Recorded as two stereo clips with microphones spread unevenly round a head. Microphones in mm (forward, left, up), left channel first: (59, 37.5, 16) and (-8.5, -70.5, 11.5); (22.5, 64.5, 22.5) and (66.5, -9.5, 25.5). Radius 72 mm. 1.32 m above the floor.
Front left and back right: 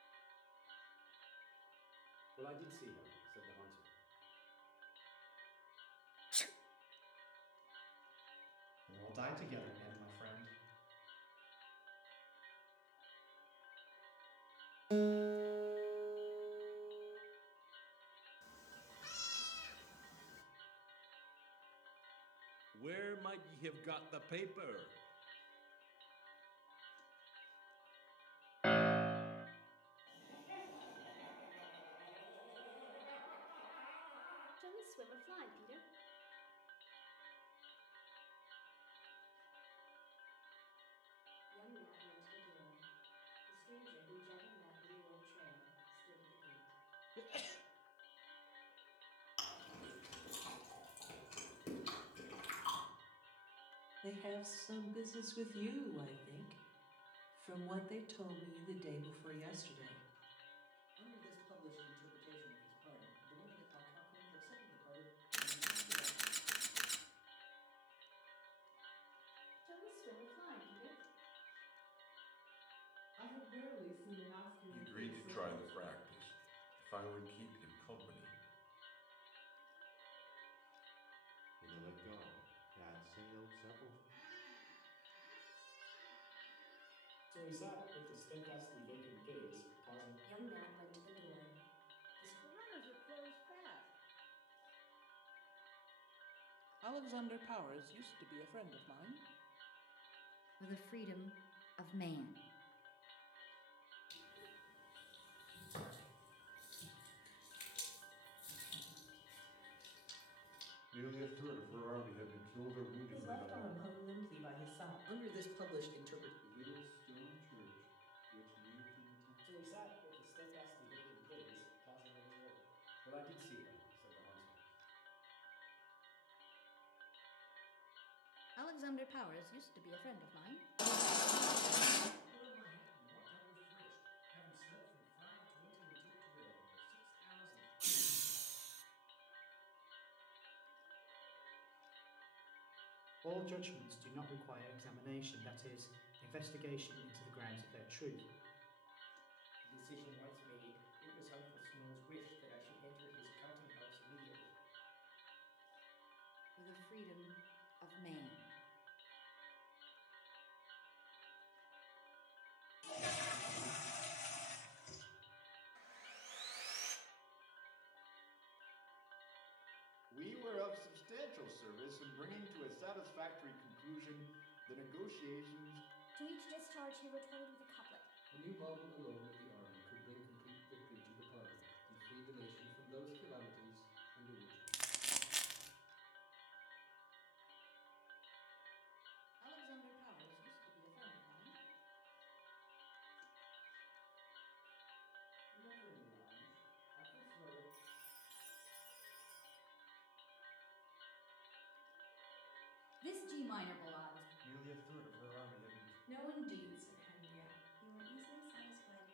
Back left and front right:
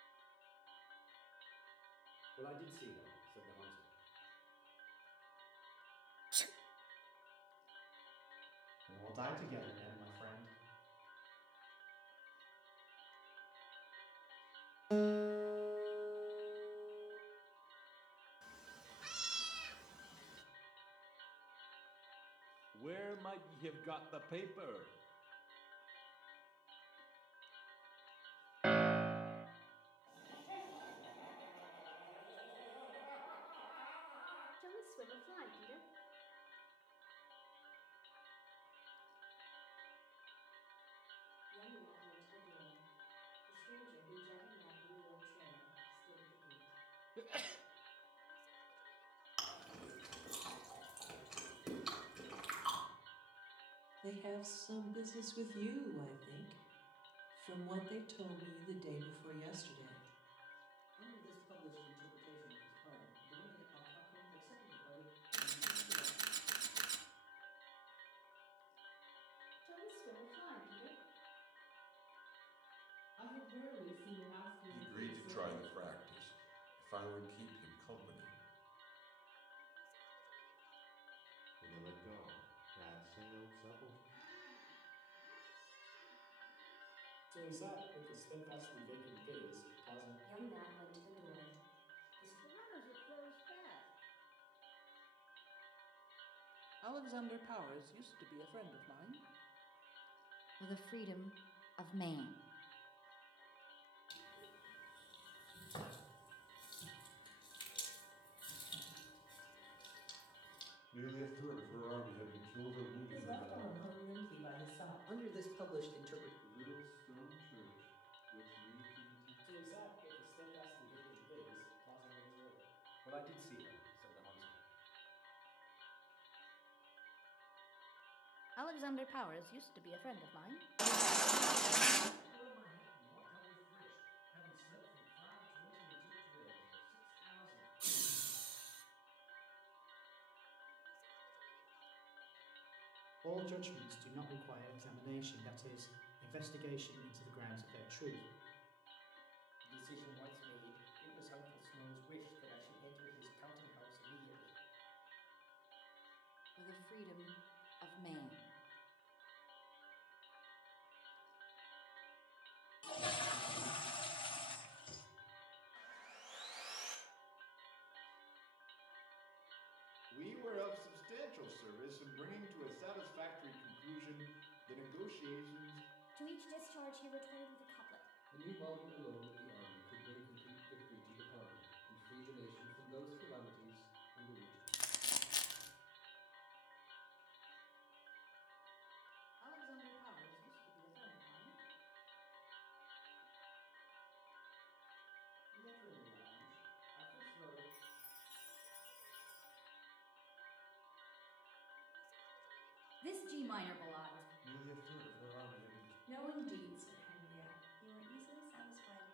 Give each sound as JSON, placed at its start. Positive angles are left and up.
{"t": 2.4, "sound": "a man speaking", "azimuth_deg": 165, "distance_m": 1.4}
{"t": 6.3, "sound": "a sneeze", "azimuth_deg": -25, "distance_m": 0.6}
{"t": 8.9, "sound": "a man speaking", "azimuth_deg": -110, "distance_m": 3.0}
{"t": 14.9, "sound": "a guitar", "azimuth_deg": -150, "distance_m": 0.7}
{"t": 18.4, "sound": "a cat meowing", "azimuth_deg": 15, "distance_m": 0.7}
{"t": 22.7, "sound": "a man speaking", "azimuth_deg": -140, "distance_m": 0.5}
{"t": 28.6, "sound": "a piano", "azimuth_deg": -5, "distance_m": 0.8}
{"t": 30.1, "sound": "laughter", "azimuth_deg": 75, "distance_m": 3.5}
{"t": 34.6, "sound": "a woman speaking", "azimuth_deg": -170, "distance_m": 1.1}
{"t": 41.5, "sound": "a woman speaking", "azimuth_deg": 130, "distance_m": 4.5}
{"t": 47.2, "sound": "a sneeze", "azimuth_deg": 15, "distance_m": 0.8}
{"t": 49.4, "sound": "chewing", "azimuth_deg": 25, "distance_m": 3.5}
{"t": 54.0, "sound": "a woman speaking", "azimuth_deg": -45, "distance_m": 1.4}
{"t": 61.0, "sound": "a man speaking", "azimuth_deg": 180, "distance_m": 4.0}
{"t": 65.3, "sound": "a camera shutter", "azimuth_deg": -30, "distance_m": 0.8}
{"t": 69.7, "sound": "a woman speaking", "azimuth_deg": 120, "distance_m": 3.5}
{"t": 73.2, "sound": "a woman speaking", "azimuth_deg": 180, "distance_m": 3.5}
{"t": 74.7, "sound": "a man speaking", "azimuth_deg": -20, "distance_m": 2.0}
{"t": 81.6, "sound": "a man speaking", "azimuth_deg": -100, "distance_m": 1.2}
{"t": 84.1, "sound": "a squeak", "azimuth_deg": -165, "distance_m": 4.5}
{"t": 87.3, "sound": "a man speaking", "azimuth_deg": 0, "distance_m": 4.5}
{"t": 90.2, "sound": "a woman speaking", "azimuth_deg": -110, "distance_m": 2.5}
{"t": 92.4, "sound": "a woman speaking", "azimuth_deg": 165, "distance_m": 0.7}
{"t": 96.8, "sound": "a woman speaking", "azimuth_deg": -90, "distance_m": 0.7}
{"t": 100.6, "sound": "a woman speaking", "azimuth_deg": 85, "distance_m": 0.6}
{"t": 104.1, "sound": "crushing", "azimuth_deg": 100, "distance_m": 4.5}
{"t": 110.9, "sound": "a man speaking", "azimuth_deg": 160, "distance_m": 2.5}
{"t": 113.1, "sound": "a woman speaking", "azimuth_deg": 150, "distance_m": 3.5}
{"t": 115.1, "sound": "a man speaking", "azimuth_deg": -145, "distance_m": 1.7}
{"t": 116.4, "sound": "a man speaking", "azimuth_deg": -155, "distance_m": 5.5}
{"t": 119.4, "sound": "a man speaking", "azimuth_deg": 170, "distance_m": 5.5}
{"t": 123.0, "sound": "a man speaking", "azimuth_deg": 45, "distance_m": 3.0}
{"t": 128.6, "sound": "a woman speaking", "azimuth_deg": 45, "distance_m": 0.6}
{"t": 130.8, "sound": "a baby crying", "azimuth_deg": 40, "distance_m": 0.6}
{"t": 132.2, "sound": "a man speaking", "azimuth_deg": -140, "distance_m": 6.5}
{"t": 137.8, "sound": "laughter", "azimuth_deg": -95, "distance_m": 0.9}
{"t": 143.2, "sound": "a man speaking", "azimuth_deg": -45, "distance_m": 1.5}
{"t": 149.6, "sound": "a man speaking", "azimuth_deg": 85, "distance_m": 2.5}
{"t": 156.6, "sound": "a woman speaking", "azimuth_deg": 100, "distance_m": 0.9}
{"t": 162.8, "sound": "a toilet flushing", "azimuth_deg": 100, "distance_m": 0.7}
{"t": 165.8, "sound": "sawing", "azimuth_deg": -145, "distance_m": 1.1}
{"t": 170.1, "sound": "a man speaking", "azimuth_deg": -60, "distance_m": 1.3}
{"t": 176.2, "sound": "a woman speaking", "azimuth_deg": 160, "distance_m": 1.0}
{"t": 178.3, "sound": "a man speaking", "azimuth_deg": 175, "distance_m": 5.5}
{"t": 184.7, "sound": "crumpling", "azimuth_deg": 155, "distance_m": 0.5}
{"t": 189.4, "sound": "a woman speaking", "azimuth_deg": -160, "distance_m": 2.5}
{"t": 195.5, "sound": "a man speaking", "azimuth_deg": 25, "distance_m": 6.5}
{"t": 197.7, "sound": "a chime", "azimuth_deg": 145, "distance_m": 1.7}
{"t": 203.0, "sound": "a woman speaking", "azimuth_deg": 5, "distance_m": 1.7}
{"t": 204.4, "sound": "a man speaking", "azimuth_deg": 140, "distance_m": 2.5}
{"t": 206.1, "sound": "a woman speaking", "azimuth_deg": 65, "distance_m": 5.5}
{"t": 207.8, "sound": "a woman speaking", "azimuth_deg": 45, "distance_m": 3.5}